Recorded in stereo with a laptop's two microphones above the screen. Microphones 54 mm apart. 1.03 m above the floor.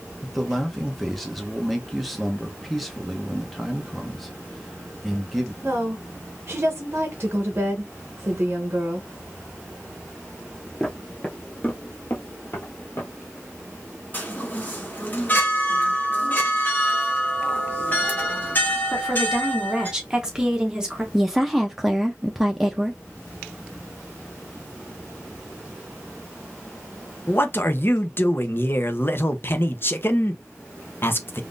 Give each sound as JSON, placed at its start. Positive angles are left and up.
{"t": 0.2, "sound": "a man speaking", "side_deg": 0, "distance_m": 0.6}
{"t": 5.6, "sound": "a woman speaking", "side_deg": -40, "distance_m": 0.7}
{"t": 10.8, "sound": "footsteps", "side_deg": 5, "distance_m": 1.1}
{"t": 14.1, "sound": "a chime", "side_deg": 35, "distance_m": 1.1}
{"t": 18.9, "sound": "a woman speaking", "side_deg": -15, "distance_m": 1.0}
{"t": 21.1, "sound": "a woman speaking", "side_deg": -5, "distance_m": 0.6}
{"t": 27.3, "sound": "a man speaking", "side_deg": 40, "distance_m": 0.6}